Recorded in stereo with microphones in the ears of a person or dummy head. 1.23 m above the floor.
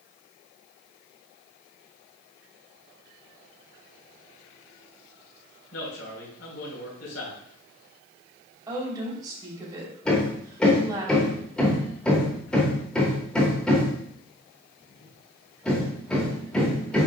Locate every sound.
5.7 s a man speaking: 70° left (ahead or behind), 4 m
8.7 s a woman speaking: 20° right (ahead or behind), 3.5 m
10.1 s hammering: 5° left (ahead or behind), 2.5 m